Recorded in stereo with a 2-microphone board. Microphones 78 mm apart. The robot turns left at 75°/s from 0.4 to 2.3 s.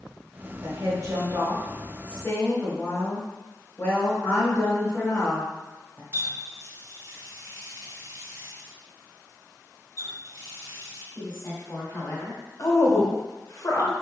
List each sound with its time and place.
0.6 s a woman speaking: 90° right, 1.8 m; by 6.0 s 140° left, 1.8 m
6.1 s a running tap: 40° right (ahead or behind), 1.1 m
11.2 s a woman speaking: 25° left (ahead or behind), 2 m
12.6 s a woman speaking: 45° left (ahead or behind), 1.1 m